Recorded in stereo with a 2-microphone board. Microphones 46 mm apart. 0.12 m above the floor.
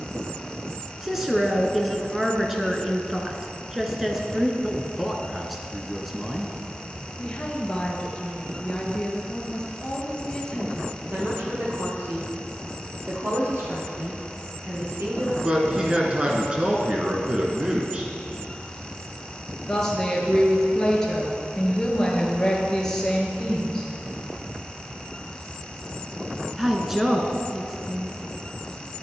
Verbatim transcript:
Cicero is an arbiter in thought, just as Brutus. No thought passed through Will's mind. We have advised the king on the idea that the court must always be attentive to the membership of the court seats, the quality strategy, and the state of... But he had time to tell Peter a bit of news. Thus they agree with Plato, in whom I have read these same themes. By Jove, he exclaimed.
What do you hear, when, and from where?
1.0 s a woman speaking: 5° right (ahead or behind), 1.2 m
4.6 s a man speaking: centre (ahead or behind), 1.1 m
7.2 s a woman speaking: 20° left (ahead or behind), 1.6 m
11.1 s a woman speaking: 55° right (ahead or behind), 3 m
15.4 s a man speaking: 20° right (ahead or behind), 1.4 m
19.7 s a woman speaking: 10° left (ahead or behind), 2.5 m
26.6 s a woman speaking: 5° right (ahead or behind), 1.1 m